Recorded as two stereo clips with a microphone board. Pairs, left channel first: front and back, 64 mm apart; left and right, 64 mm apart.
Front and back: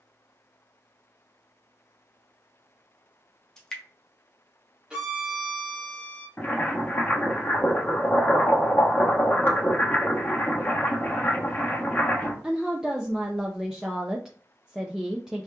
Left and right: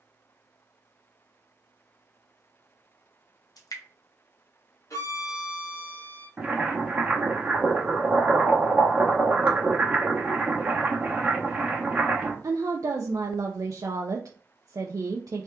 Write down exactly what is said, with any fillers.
"And how does my lovely Charlotte?" said he, taking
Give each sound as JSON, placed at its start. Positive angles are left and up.
{"t": 3.6, "sound": "dripping", "azimuth_deg": 80, "distance_m": 1.0}
{"t": 4.9, "sound": "a violin", "azimuth_deg": 105, "distance_m": 1.3}
{"t": 6.4, "sound": "boiling", "azimuth_deg": -35, "distance_m": 1.0}
{"t": 12.4, "sound": "a woman speaking", "azimuth_deg": -100, "distance_m": 0.6}